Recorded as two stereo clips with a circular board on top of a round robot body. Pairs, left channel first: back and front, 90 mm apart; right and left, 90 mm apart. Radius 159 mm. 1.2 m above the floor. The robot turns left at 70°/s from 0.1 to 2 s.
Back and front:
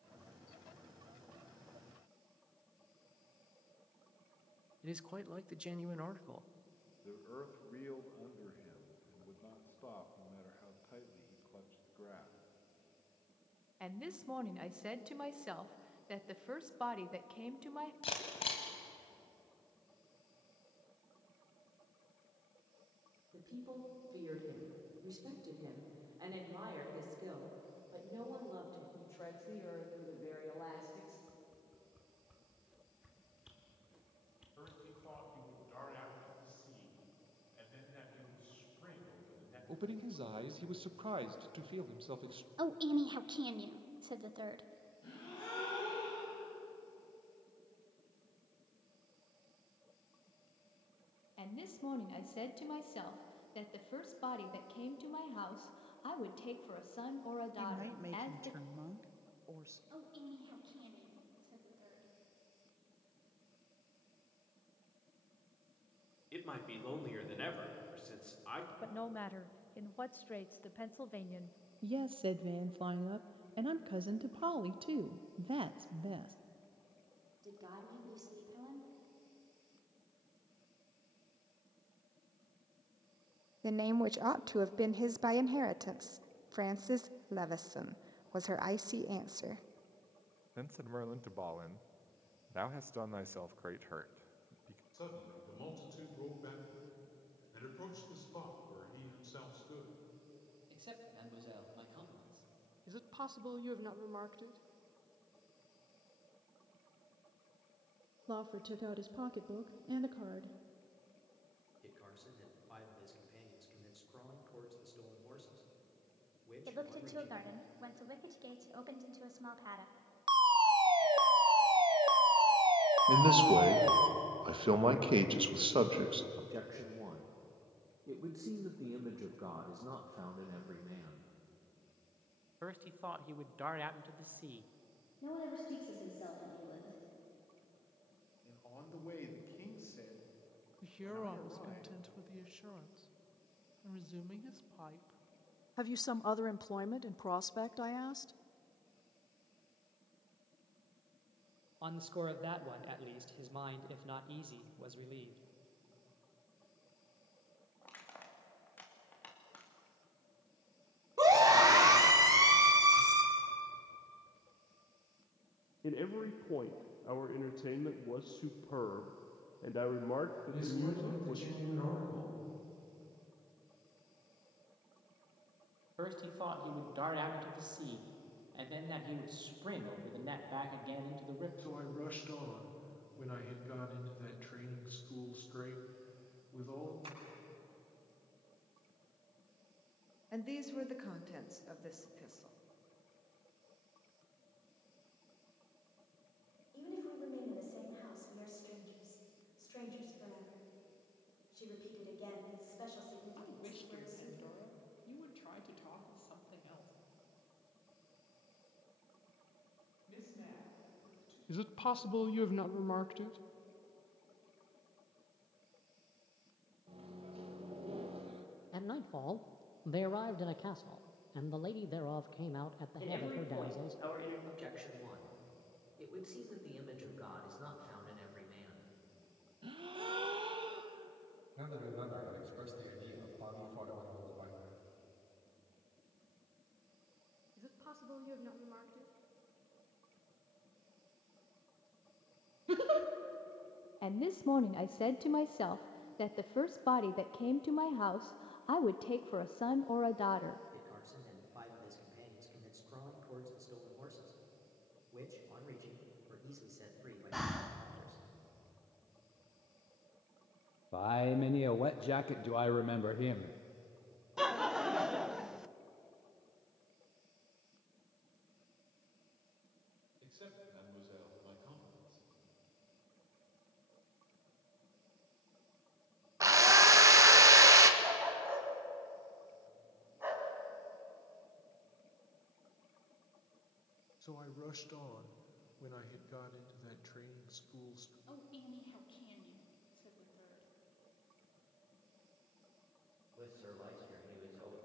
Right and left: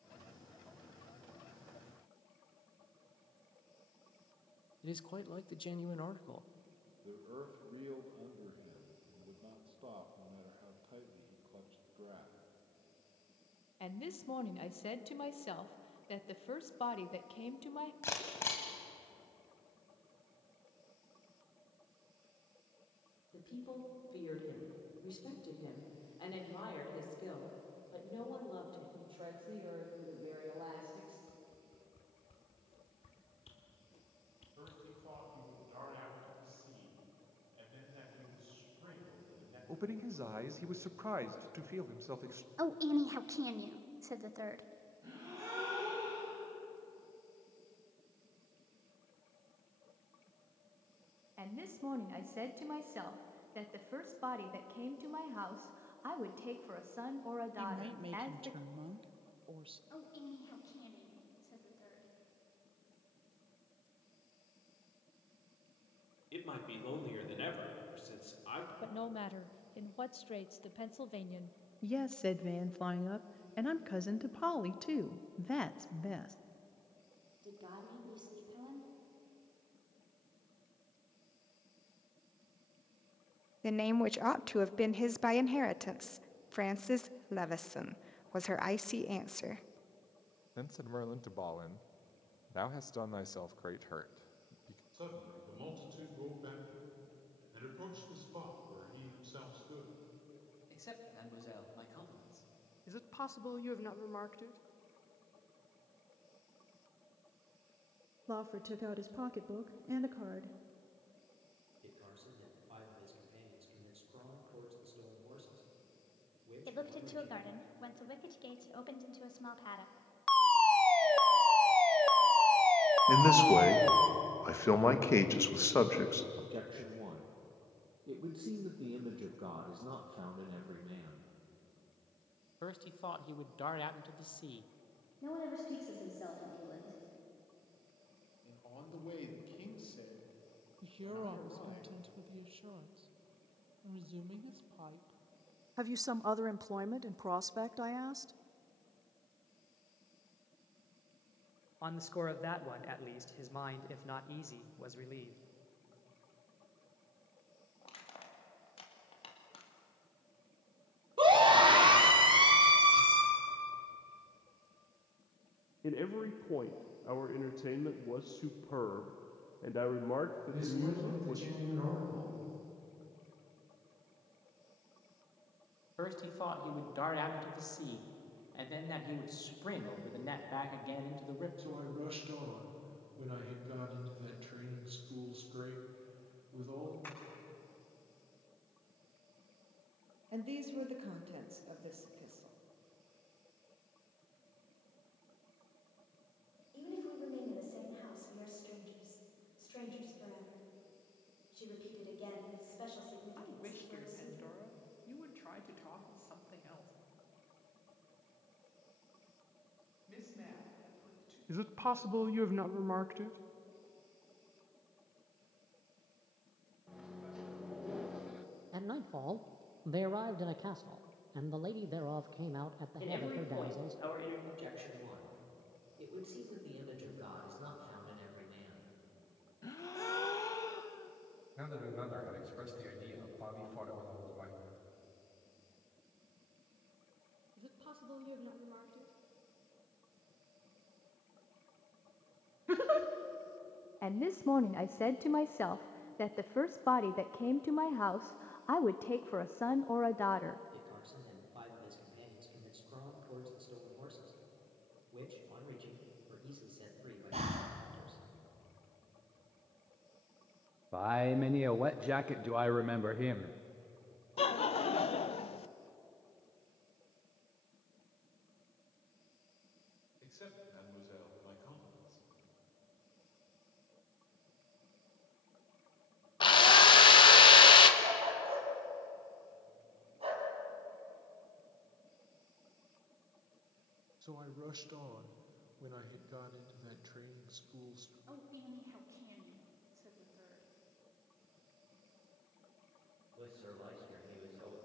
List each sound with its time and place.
4.8 s a man speaking: 75° right, 0.8 m
7.0 s a man speaking: 110° left, 2 m
13.8 s a woman speaking: 80° right, 1.2 m
18.0 s a camera shutter: 155° right, 1.7 m
23.3 s a woman speaking: 50° right, 5 m
28.9 s a woman speaking: 120° left, 3 m
31.3 s a whoosh: 85° right, 2.5 m
34.6 s a man speaking: 110° left, 8 m
39.7 s a man speaking: 25° left, 1.3 m
42.6 s a woman speaking: 35° left, 1.3 m
45.0 s a gasp: 145° left, 9 m
51.4 s a woman speaking: 155° left, 1.6 m
57.6 s a woman speaking: 60° left, 0.8 m
59.9 s a woman speaking: 40° right, 4.5 m
66.3 s a man speaking: 100° right, 3.5 m
68.8 s a woman speaking: 110° right, 0.7 m
71.8 s a woman speaking: 10° right, 0.7 m
77.4 s a woman speaking: 50° left, 3.5 m
83.6 s a woman speaking: 5° right, 0.7 m
90.6 s a man speaking: 60° right, 0.7 m
94.9 s a man speaking: 130° left, 4 m
100.7 s a man speaking: 35° right, 3 m
102.9 s a woman speaking: 35° right, 1.1 m
108.3 s a woman speaking: 35° left, 0.9 m
111.8 s a man speaking: 90° left, 4 m
116.7 s a woman speaking: 50° right, 1.7 m
120.3 s a fire alarm: 10° right, 1.6 m
123.1 s a man speaking: 30° right, 1.6 m
126.4 s a man speaking: 55° left, 1.4 m
132.6 s a man speaking: 70° right, 1.2 m
135.2 s a woman speaking: 145° right, 3 m
138.4 s a man speaking: 115° right, 3 m
140.8 s a woman speaking: 85° left, 1.2 m
145.8 s a woman speaking: 140° left, 0.6 m
151.8 s a man speaking: 30° right, 1.1 m
157.8 s crushing: 110° right, 3 m
161.2 s a scream: 55° left, 3.5 m
165.8 s a man speaking: 140° right, 0.9 m
170.5 s a man speaking: 140° left, 5.5 m
176.0 s a man speaking: 40° right, 2.5 m
181.6 s a man speaking: 105° left, 3.5 m
187.0 s tapping: 20° right, 6.5 m
190.3 s a woman speaking: 85° left, 2.0 m
196.7 s a woman speaking: 130° right, 7 m
203.4 s a woman speaking: 160° right, 3 m
210.1 s a woman speaking: 175° left, 8 m
211.5 s a woman speaking: 155° left, 0.7 m
216.9 s a microwave: 5° left, 1.8 m
218.7 s a man speaking: 135° left, 0.6 m
223.0 s a man speaking: 135° right, 3.5 m
224.5 s a man speaking: 80° left, 5 m
229.6 s a gasp: 35° right, 0.9 m
231.6 s a man speaking: 5° left, 8.5 m
237.6 s a woman speaking: 60° left, 1.9 m
242.7 s a giggle: 20° left, 0.6 m
244.0 s a woman speaking: 160° right, 0.6 m
250.7 s a man speaking: 60° left, 4 m
257.3 s breathing: 90° left, 0.7 m
260.9 s a man speaking: 170° left, 0.6 m
264.4 s laughter: 85° right, 0.8 m
270.2 s a man speaking: 35° right, 4.5 m
276.4 s a drill: 55° right, 1.5 m
278.0 s a dog barking: 70° left, 3.5 m
284.2 s a man speaking: 135° left, 1.3 m
288.3 s a woman speaking: 150° left, 3 m
293.4 s a man speaking: 60° left, 5 m